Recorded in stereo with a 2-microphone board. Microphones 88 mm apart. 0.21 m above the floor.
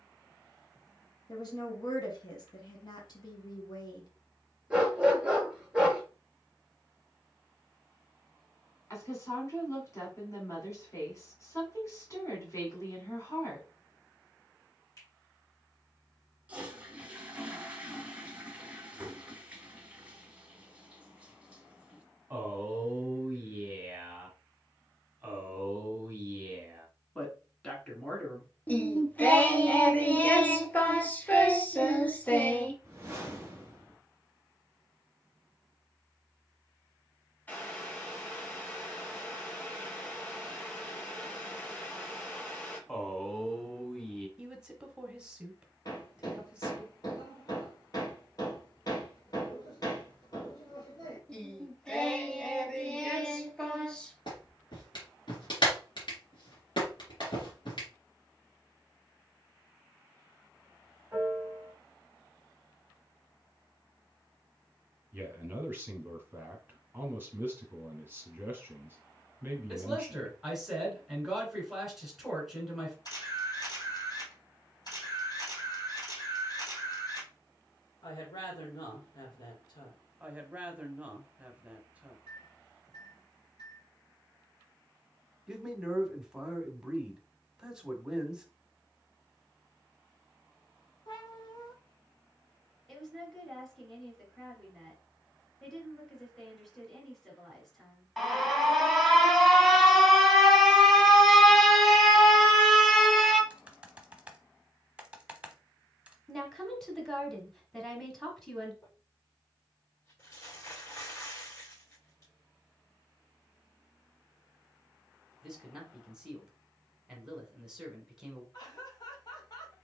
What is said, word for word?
There was no word of his that had not to be reweighed. As Cassandra looked up in the mother's face, something stirred vaguely in her heart. Oh, yeah. Oh, yeah. But, Doctor Mortimer... Eat the Christmas Day. Oh, yeah. He would sit before his soup, take up his soup. Eat the Christmas. Yet another singular fact, almost mystical in its suggestions, may be mentioned. It's Lester, I said, and Godfrey flashed his torch into my... I had rather not have that touch. I had rather not have that touch. Give me nerve and fire and breed. That's what wins. It was no good asking any of the crowd we met. They didn't look as if they understood any civilized tongue. Now come into the garden, that I may talk to you on... This could not be concealed, and Lilith and the servant became a...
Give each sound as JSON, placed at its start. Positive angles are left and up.
{"t": 1.3, "sound": "a woman speaking", "side_deg": 55, "distance_m": 1.8}
{"t": 4.7, "sound": "a dog barking", "side_deg": -15, "distance_m": 1.8}
{"t": 8.9, "sound": "a woman speaking", "side_deg": 35, "distance_m": 2.5}
{"t": 15.0, "sound": "a finger snap", "side_deg": 40, "distance_m": 3.0}
{"t": 16.5, "sound": "a toilet flushing", "side_deg": -15, "distance_m": 0.9}
{"t": 22.3, "sound": "a man speaking", "side_deg": -20, "distance_m": 2.0}
{"t": 27.1, "sound": "a man speaking", "side_deg": 10, "distance_m": 2.0}
{"t": 28.7, "sound": "singing", "side_deg": 20, "distance_m": 0.7}
{"t": 32.8, "sound": "a whoosh", "side_deg": -30, "distance_m": 1.9}
{"t": 37.5, "sound": "boiling", "side_deg": 20, "distance_m": 1.5}
{"t": 42.9, "sound": "a man speaking", "side_deg": 5, "distance_m": 1.1}
{"t": 44.4, "sound": "a woman speaking", "side_deg": -10, "distance_m": 1.2}
{"t": 45.9, "sound": "hammering", "side_deg": 50, "distance_m": 2.5}
{"t": 51.3, "sound": "singing", "side_deg": 10, "distance_m": 1.1}
{"t": 54.3, "sound": "a clap", "side_deg": 70, "distance_m": 2.5}
{"t": 61.1, "sound": "a piano", "side_deg": -20, "distance_m": 2.0}
{"t": 65.1, "sound": "a man speaking", "side_deg": -25, "distance_m": 1.5}
{"t": 69.7, "sound": "a man speaking", "side_deg": -5, "distance_m": 2.5}
{"t": 73.0, "sound": "a camera shutter", "side_deg": 50, "distance_m": 2.0}
{"t": 78.0, "sound": "a woman speaking", "side_deg": 55, "distance_m": 2.5}
{"t": 80.2, "sound": "a woman speaking", "side_deg": -20, "distance_m": 1.0}
{"t": 82.3, "sound": "a microwave", "side_deg": 60, "distance_m": 3.0}
{"t": 85.5, "sound": "a man speaking", "side_deg": -10, "distance_m": 1.0}
{"t": 91.1, "sound": "a cat meowing", "side_deg": 60, "distance_m": 1.5}
{"t": 92.9, "sound": "a woman speaking", "side_deg": 5, "distance_m": 2.5}
{"t": 98.2, "sound": "an alarm", "side_deg": 0, "distance_m": 1.0}
{"t": 103.5, "sound": "typing on a keyboard", "side_deg": -15, "distance_m": 0.8}
{"t": 106.3, "sound": "a woman speaking", "side_deg": 5, "distance_m": 1.4}
{"t": 108.8, "sound": "crumpling", "side_deg": 35, "distance_m": 3.0}
{"t": 115.4, "sound": "a man speaking", "side_deg": -10, "distance_m": 1.8}
{"t": 118.5, "sound": "laughter", "side_deg": 50, "distance_m": 1.8}